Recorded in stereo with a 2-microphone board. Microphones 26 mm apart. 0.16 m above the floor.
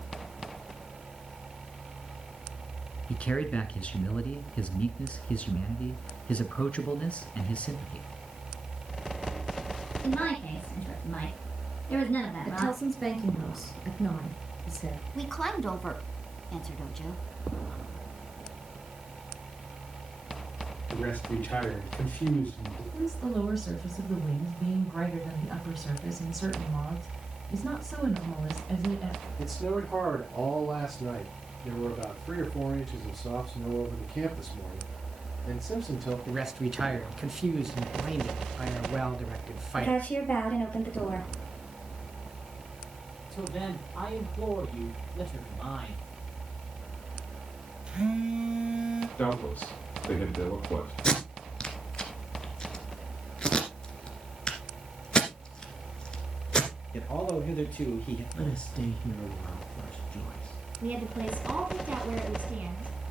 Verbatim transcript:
He carried back his humility, his meekness, his humanity, his approachableness, and his sympathy. In my case, interrupted Mike, there was none of that, At right? Telson's banking house, at nine, he said. We climbed over, answered Ojo. The rest retired, confused. Since the lower surface of the wings being brighter than the upper surface in certain moths is not so anomalous as it... It snowed hard all last night. There were about three or four inches of soft snow over the camp this morning, and Simpson told... The rest retired, confused and blinded by our well-directed fight. The cashier bowed and opened the door. Till then, I implore you, let her mind. Doubtless, they had ill afoot. Yet although hitherto he had... Let us stay here a while, Joyce. We had the place all picked out where it would stand,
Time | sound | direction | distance
3.1 | a man speaking | 50° left (ahead or behind) | 1.5 m
10.0 | a woman speaking | 75° left (ahead or behind) | 5.5 m
12.4 | a woman speaking | centre (ahead or behind) | 3.5 m
15.2 | a woman speaking | 15° left (ahead or behind) | 1.3 m
20.9 | a man speaking | 65° left (ahead or behind) | 4 m
22.9 | a woman speaking | centre (ahead or behind) | 9.5 m
29.4 | a man speaking | 5° right (ahead or behind) | 8 m
36.3 | a man speaking | 15° right (ahead or behind) | 1.7 m
39.8 | a woman speaking | 60° left (ahead or behind) | 3.5 m
43.3 | a man speaking | centre (ahead or behind) | 7 m
47.9 | a phone buzzing | 35° right (ahead or behind) | 1.0 m
49.2 | a man speaking | 65° left (ahead or behind) | 4.5 m
51.0 | tape being pulled | 30° left (ahead or behind) | 2.0 m
56.9 | a man speaking | 60° left (ahead or behind) | 3 m
58.3 | a man speaking | 40° left (ahead or behind) | 1.8 m
60.8 | a woman speaking | 65° right (ahead or behind) | 4.5 m